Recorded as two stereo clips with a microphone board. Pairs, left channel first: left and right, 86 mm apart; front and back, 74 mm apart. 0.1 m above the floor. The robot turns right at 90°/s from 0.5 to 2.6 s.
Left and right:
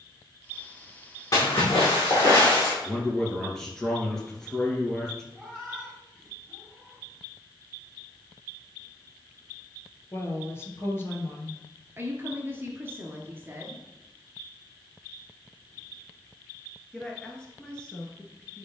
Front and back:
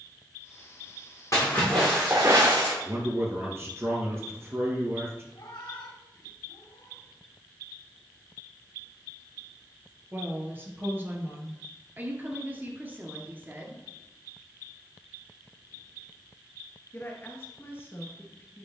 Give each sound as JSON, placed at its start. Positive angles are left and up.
{"t": 1.3, "sound": "a splash", "azimuth_deg": 50, "distance_m": 4.0}
{"t": 2.9, "sound": "a man speaking", "azimuth_deg": 170, "distance_m": 2.0}
{"t": 5.3, "sound": "a cat meowing", "azimuth_deg": 0, "distance_m": 3.0}
{"t": 10.1, "sound": "a woman speaking", "azimuth_deg": 135, "distance_m": 1.5}
{"t": 12.0, "sound": "a woman speaking", "azimuth_deg": -135, "distance_m": 1.6}
{"t": 16.9, "sound": "a woman speaking", "azimuth_deg": 20, "distance_m": 1.6}